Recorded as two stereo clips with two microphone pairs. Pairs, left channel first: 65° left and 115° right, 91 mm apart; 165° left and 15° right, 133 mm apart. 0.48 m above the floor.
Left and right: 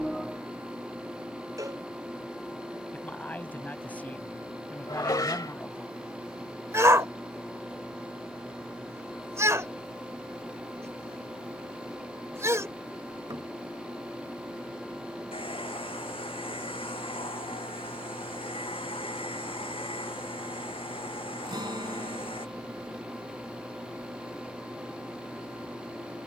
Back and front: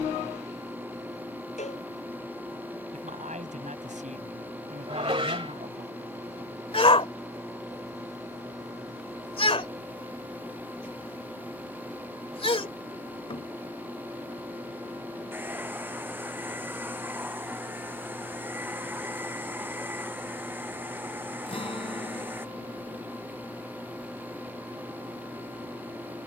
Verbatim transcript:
My eyes did not deceive me. And God remembered upon me.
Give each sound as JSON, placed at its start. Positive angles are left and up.
{"t": 1.6, "sound": "a cowbell", "azimuth_deg": -165}
{"t": 2.9, "sound": "a man speaking", "azimuth_deg": -5}
{"t": 4.9, "sound": "dishes clattering", "azimuth_deg": 25}
{"t": 6.7, "sound": "a shout", "azimuth_deg": -165}
{"t": 13.3, "sound": "knocking", "azimuth_deg": -155}
{"t": 15.3, "sound": "a hair dryer", "azimuth_deg": 60}
{"t": 21.5, "sound": "a guitar", "azimuth_deg": -150}